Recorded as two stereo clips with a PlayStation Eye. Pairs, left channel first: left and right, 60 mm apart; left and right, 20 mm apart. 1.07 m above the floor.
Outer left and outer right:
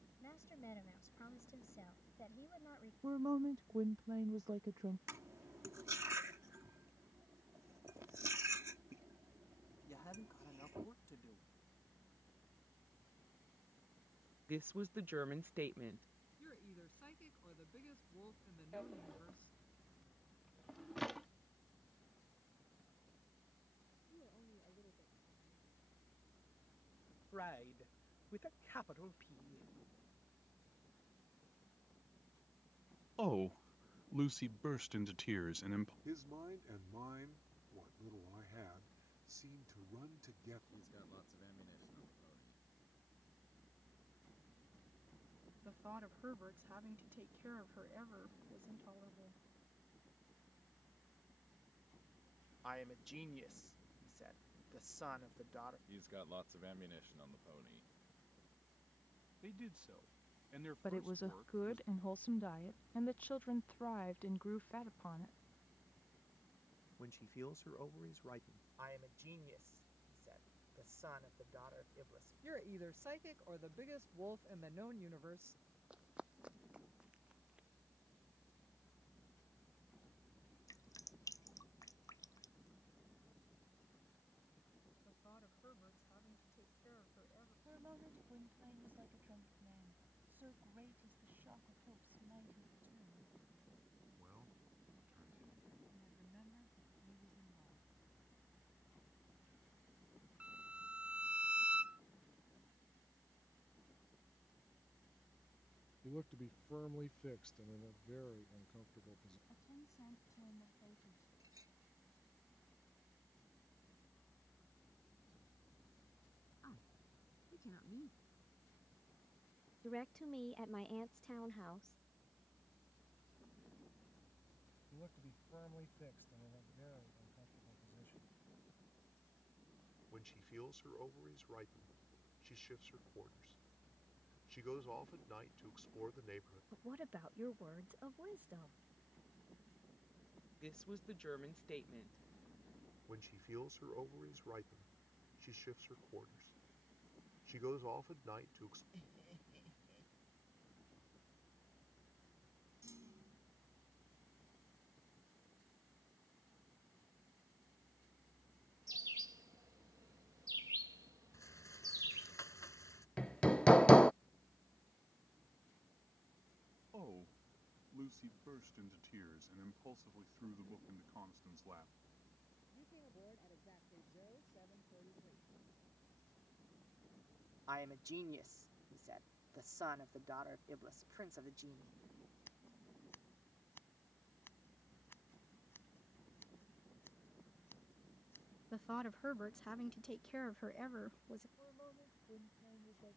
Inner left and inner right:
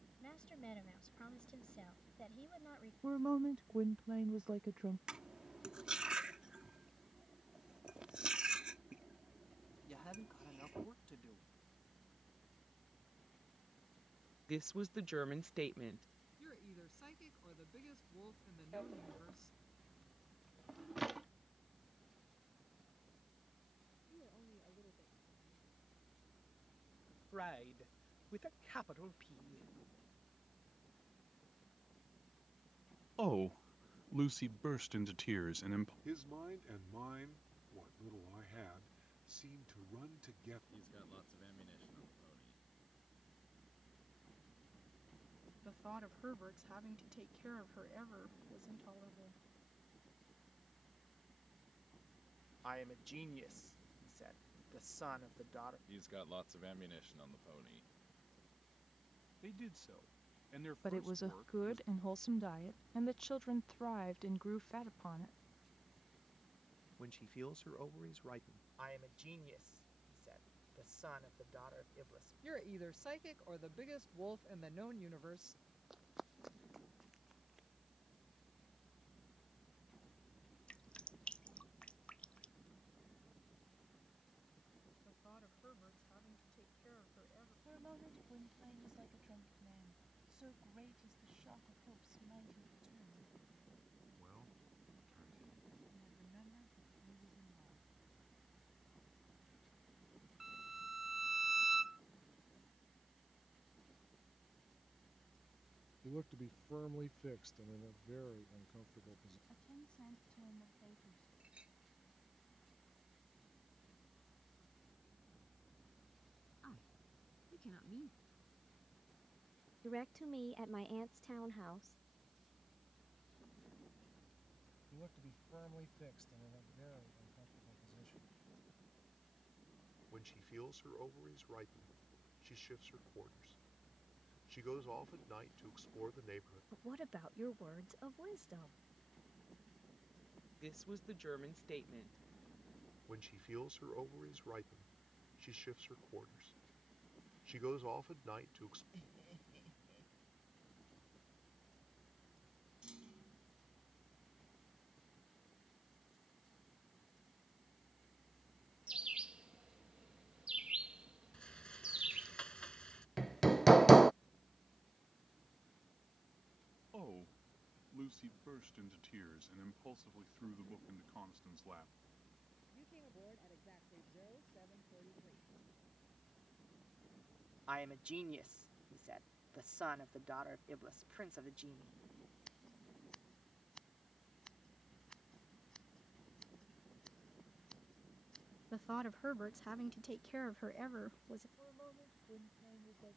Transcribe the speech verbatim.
Master Meadowmouse promised himself that he would not re- For a moment, Gwynplaine was like a drunk. You haven't got enough work to do. This was the German statement. You're either psychic or the biggest wolf in the known universe. You are only a little bit funny. Pride, with a capital P. Oh, Lucy burst into tears and imp- His mind and mine, what little I had, seemed to run together. He's got lots of ammunition on the pony. The thought of Herbert's having to take care of her ever was intolerable. I am a genius, he said, the son of the daughter. He's got lots of ammunition on the pony. They did so. And their but it was a good was... and wholesome diet, and the children thrived and grew fat upon it. When she feels her ovaries ripen. I am a genius, he said, the son of the daughter of Iblis. You're either psychic or the biggest wolf in the known universe. The thought of Herbert having to take care of her ever. For a moment, Gwynplaine was like a drunken man. So great is the shock of hope's mighty return. Well, returned he, and I remembered that he was in love. He looked to be firmly fixed and in a very uncomfortable position. A thin sense came of faces. Ah, you cannot mean. Direct to me at my aunt's townhouse. He looked to be firmly fixed and in a very uncomfortable position. When she feels her ovaries ripen, she shifts her quarters. She goes off at night to explore the neighborhood. But what about your words of wisdom? This was the German statement. When she feels her ovaries ripen, she shifts her quarters. She goes off at night to explore. Oh, Lucy burst into tears and impulsively threw the book into Constance's lap. You came aboard at exactly zero seven forty-three. I am a genius, he said, the son of the daughter of Iblis, prince of the genii. The thought of Herbert's having to take care of her ever was... For a moment, Gwynplaine was like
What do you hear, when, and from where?
0.2 s a woman speaking: 50° left (ahead or behind)
3.0 s a woman speaking: 75° right (ahead or behind)
5.1 s cutlery clinking: 55° right (ahead or behind)
9.9 s a man speaking: 55° left (ahead or behind)
14.5 s a woman speaking: 35° right (ahead or behind)
16.4 s a woman speaking: 25° left (ahead or behind)
18.7 s a drawer: 5° left (ahead or behind)
24.1 s a woman speaking: 70° left (ahead or behind)
27.3 s a man speaking: 40° left (ahead or behind)
33.2 s a man speaking: 5° right (ahead or behind)
36.0 s a man speaking: 70° right (ahead or behind)
40.7 s a man speaking: 70° left (ahead or behind)
45.6 s a woman speaking: 35° right (ahead or behind)
52.6 s a man speaking: 5° right (ahead or behind)
55.9 s a man speaking: 35° right (ahead or behind)
59.4 s a man speaking: 20° right (ahead or behind)
60.8 s a woman speaking: 30° left (ahead or behind)
67.0 s a man speaking: 55° left (ahead or behind)
68.8 s a man speaking: 50° right (ahead or behind)
72.4 s a woman speaking: 40° right (ahead or behind)
75.9 s running footsteps: 20° right (ahead or behind)
80.7 s dripping: 70° left (ahead or behind)
85.0 s a woman speaking: 50° left (ahead or behind)
87.7 s a woman speaking: 30° right (ahead or behind)
94.2 s a man speaking: 25° right (ahead or behind)
95.9 s a woman speaking: 10° left (ahead or behind)
100.4 s a violin: 15° right (ahead or behind)
106.0 s a man speaking: 15° left (ahead or behind)
109.5 s a woman speaking: 60° left (ahead or behind)
111.4 s a clink: 80° right
116.6 s a woman speaking: 55° left (ahead or behind)
119.8 s a woman speaking: 10° left (ahead or behind)
124.9 s a man speaking: 35° left (ahead or behind)
130.1 s a man speaking: 5° left (ahead or behind)
136.7 s a woman speaking: 25° right (ahead or behind)
140.6 s a woman speaking: 15° left (ahead or behind)
143.1 s a man speaking: 60° right (ahead or behind)
148.9 s laughter: 5° right (ahead or behind)
152.8 s a clunk: 55° right (ahead or behind)
158.9 s a bird: 65° right (ahead or behind)
161.3 s a rattle: 55° left (ahead or behind)
163.2 s hammering: 15° left (ahead or behind)
166.9 s a man speaking: 60° right (ahead or behind)
172.7 s a woman speaking: 70° left (ahead or behind)
177.7 s a man speaking: 80° right
182.5 s scissors: 40° left (ahead or behind)
188.7 s a woman speaking: 10° left (ahead or behind)
191.6 s a woman speaking: 60° left (ahead or behind)